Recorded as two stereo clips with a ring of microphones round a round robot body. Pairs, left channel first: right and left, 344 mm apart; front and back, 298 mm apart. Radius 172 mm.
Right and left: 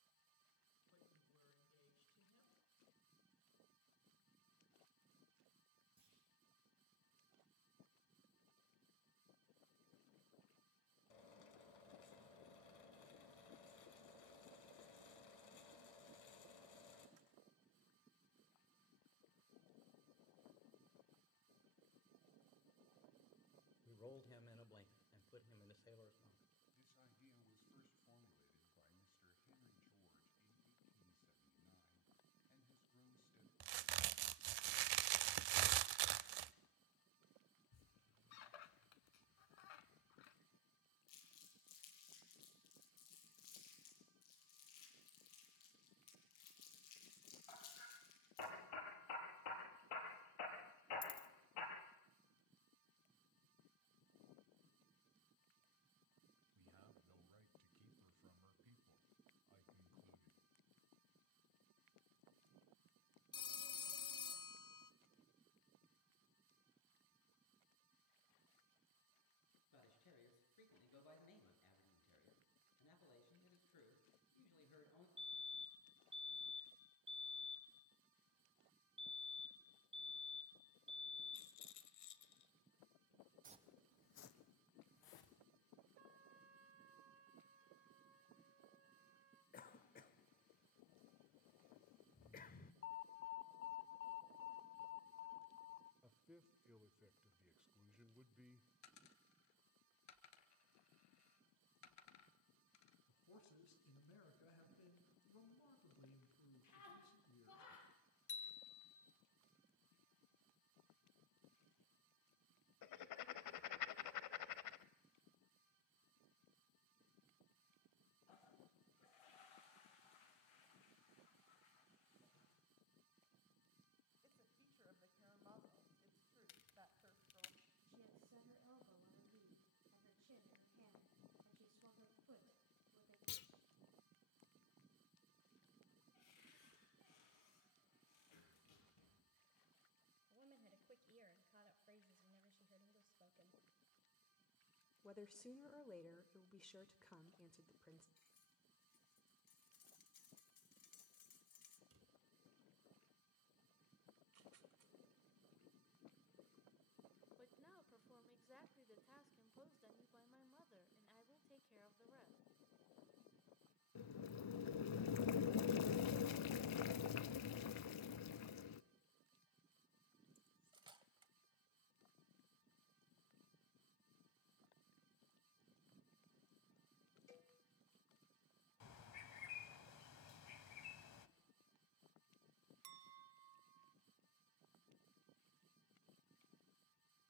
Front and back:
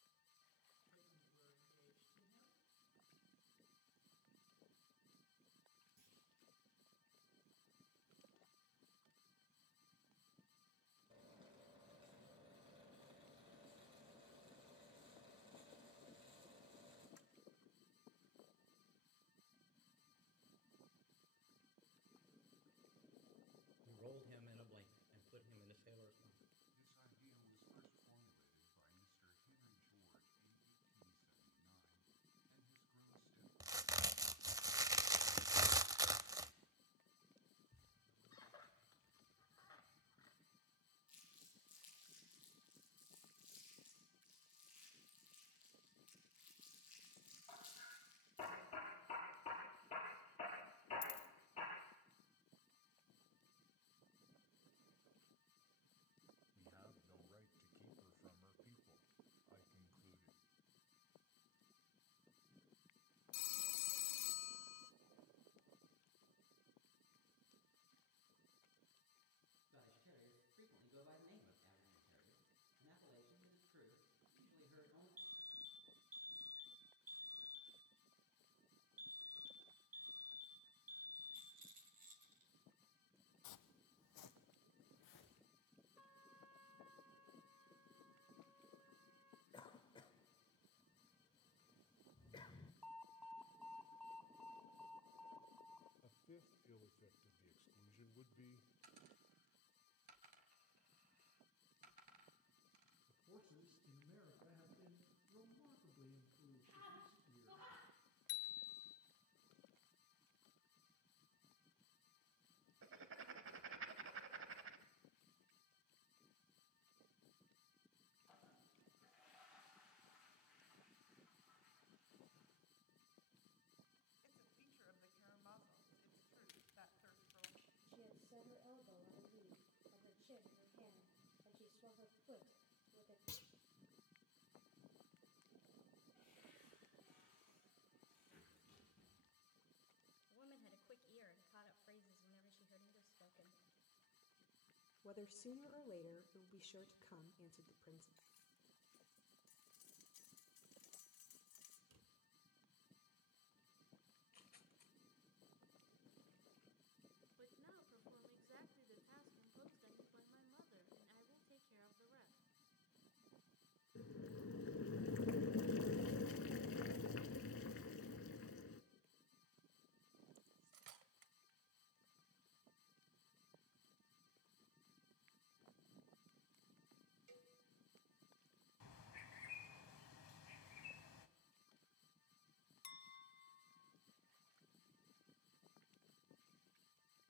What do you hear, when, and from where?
0.9 s a woman speaking: 55° right, 5 m
6.0 s a clunk: 165° left, 9 m
11.1 s a drill: 105° right, 4 m
17.2 s tapping: 95° left, 6.5 m
23.9 s a man speaking: 155° right, 1.4 m
26.7 s a man speaking: 155° right, 2.5 m
33.6 s a crack: 100° left, 0.6 m
37.7 s a squeak: 80° right, 1.3 m
41.1 s crumpling: 95° right, 9.5 m
47.5 s hammering: 75° right, 9 m
51.0 s a dropped coin: 25° right, 1.7 m
56.5 s a man speaking: 100° left, 1.5 m
63.3 s a phone ringing: 15° right, 0.8 m
69.7 s a man speaking: 125° right, 7 m
75.2 s a fire alarm: 160° left, 2.5 m
81.3 s a rattle: 120° right, 1.6 m
83.4 s footsteps: 25° left, 1.0 m; by 85.4 s 65° right, 3 m
86.0 s a trumpet: 95° left, 3.5 m
89.5 s a cough: 60° right, 1.1 m
92.8 s an alarm: 85° right, 0.9 m
96.0 s a man speaking: 5° left, 1.0 m
98.8 s a dropped coin: 135° right, 1.6 m
103.1 s a man speaking: 95° right, 4 m
106.6 s a scream: 130° right, 8.5 m
108.3 s a bicycle bell: 20° right, 2.5 m
112.8 s writing: 125° right, 0.9 m
118.3 s a toilet flushing: 90° right, 5.5 m
124.2 s a woman speaking: 10° left, 2 m
126.5 s a crack: 50° right, 1.3 m
127.9 s a woman speaking: 120° left, 2 m
133.3 s a clunk: 70° right, 0.6 m
136.1 s a cupboard door: 85° right, 7.5 m
140.3 s a woman speaking: 30° left, 1.2 m
145.0 s a woman speaking: 5° right, 0.9 m
148.2 s cutlery clinking: 25° right, 2.0 m
151.9 s a drawer: 145° left, 1.5 m
154.2 s tearing paper: 50° left, 1.7 m
157.4 s a woman speaking: straight behind, 1.0 m
163.9 s boiling: 55° right, 0.6 m
170.3 s cutlery clinking: 165° left, 0.9 m
177.3 s a cowbell: 170° right, 1.9 m
178.8 s a bird: 45° right, 1.2 m
182.8 s a clink: 60° left, 0.9 m